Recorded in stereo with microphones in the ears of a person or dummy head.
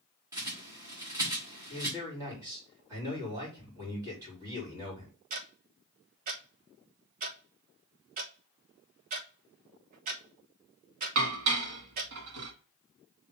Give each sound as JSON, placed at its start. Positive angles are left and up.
{"t": 0.3, "sound": "a bird", "side_deg": -15, "distance_m": 2.5}
{"t": 1.7, "sound": "a man speaking", "side_deg": -20, "distance_m": 4.0}
{"t": 5.3, "sound": "ticking", "side_deg": -45, "distance_m": 1.1}
{"t": 11.2, "sound": "dishes clattering", "side_deg": -65, "distance_m": 1.9}